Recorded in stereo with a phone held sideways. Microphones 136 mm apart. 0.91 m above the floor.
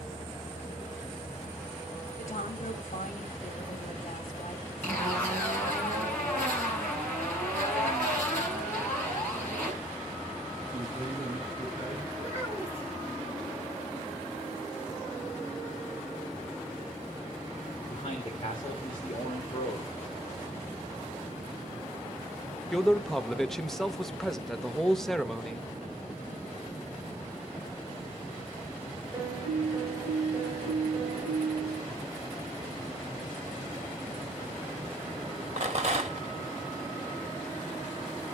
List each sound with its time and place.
2.2 s a woman speaking: 65° left (ahead or behind), 2.5 m
4.8 s a zipper: 10° left (ahead or behind), 6.5 m
10.7 s a man speaking: 5° left (ahead or behind), 7.5 m
12.2 s a child speaking: 20° right (ahead or behind), 8 m
17.9 s a man speaking: 35° left (ahead or behind), 3.5 m
22.7 s a man speaking: 5° left (ahead or behind), 0.8 m
29.1 s a piano: 25° right (ahead or behind), 10 m
35.6 s a rattle: 50° right (ahead or behind), 2 m